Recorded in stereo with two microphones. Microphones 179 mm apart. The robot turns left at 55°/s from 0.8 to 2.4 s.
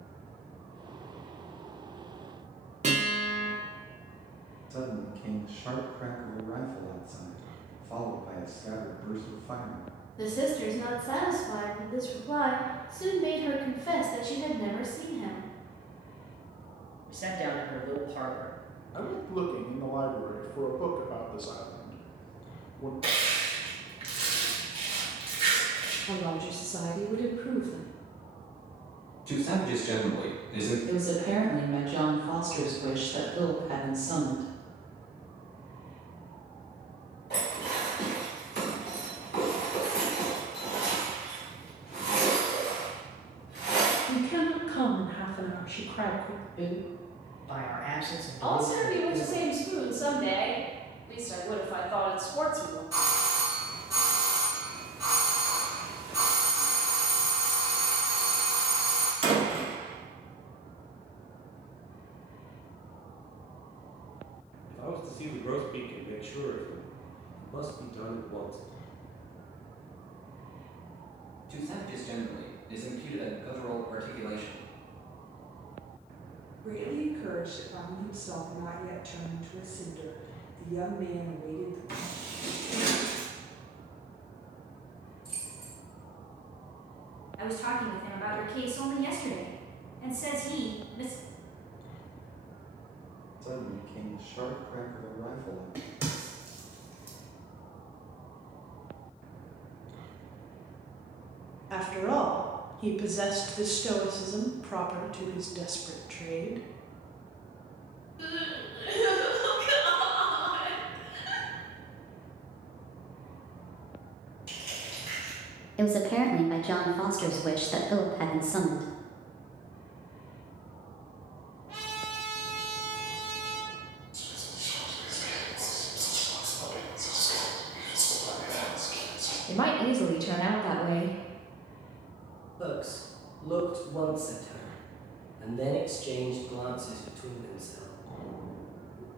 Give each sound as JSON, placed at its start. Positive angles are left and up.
{"t": 2.8, "sound": "a guitar", "side_deg": -40, "distance_m": 0.8}
{"t": 4.7, "sound": "a man speaking", "side_deg": 5, "distance_m": 1.3}
{"t": 10.2, "sound": "a woman speaking", "side_deg": 20, "distance_m": 0.8}
{"t": 17.1, "sound": "a man speaking", "side_deg": -50, "distance_m": 0.5}
{"t": 18.9, "sound": "a man speaking", "side_deg": 30, "distance_m": 0.5}
{"t": 23.0, "sound": "crushing", "side_deg": -30, "distance_m": 0.8}
{"t": 26.1, "sound": "a woman speaking", "side_deg": 20, "distance_m": 0.5}
{"t": 29.3, "sound": "a man speaking", "side_deg": 70, "distance_m": 1.6}
{"t": 30.9, "sound": "a woman speaking", "side_deg": -40, "distance_m": 0.9}
{"t": 37.3, "sound": "dishes clattering", "side_deg": 65, "distance_m": 1.6}
{"t": 44.1, "sound": "a woman speaking", "side_deg": 65, "distance_m": 0.6}
{"t": 46.6, "sound": "a man speaking", "side_deg": 65, "distance_m": 1.7}
{"t": 48.4, "sound": "a woman speaking", "side_deg": 15, "distance_m": 1.1}
{"t": 52.9, "sound": "a doorbell", "side_deg": -15, "distance_m": 1.4}
{"t": 59.2, "sound": "a door slam", "side_deg": -30, "distance_m": 0.7}
{"t": 64.7, "sound": "a man speaking", "side_deg": 35, "distance_m": 0.6}
{"t": 71.5, "sound": "a man speaking", "side_deg": 0, "distance_m": 1.3}
{"t": 76.6, "sound": "a woman speaking", "side_deg": -30, "distance_m": 0.9}
{"t": 81.9, "sound": "scissors", "side_deg": 60, "distance_m": 0.9}
{"t": 85.2, "sound": "keys jangling", "side_deg": 60, "distance_m": 1.1}
{"t": 87.4, "sound": "a woman speaking", "side_deg": 70, "distance_m": 1.0}
{"t": 93.4, "sound": "a man speaking", "side_deg": 40, "distance_m": 1.3}
{"t": 95.8, "sound": "a crack", "side_deg": -15, "distance_m": 0.7}
{"t": 101.7, "sound": "a woman speaking", "side_deg": 0, "distance_m": 0.6}
{"t": 108.2, "sound": "crying", "side_deg": 40, "distance_m": 1.1}
{"t": 114.5, "sound": "crushing", "side_deg": 70, "distance_m": 1.7}
{"t": 115.8, "sound": "a woman speaking", "side_deg": 5, "distance_m": 0.5}
{"t": 121.7, "sound": "a trumpet", "side_deg": 30, "distance_m": 0.9}
{"t": 124.1, "sound": "whispering", "side_deg": 15, "distance_m": 0.8}
{"t": 129.5, "sound": "a woman speaking", "side_deg": 25, "distance_m": 0.5}
{"t": 132.6, "sound": "a man speaking", "side_deg": 5, "distance_m": 1.2}
{"t": 138.1, "sound": "a splash", "side_deg": 30, "distance_m": 0.9}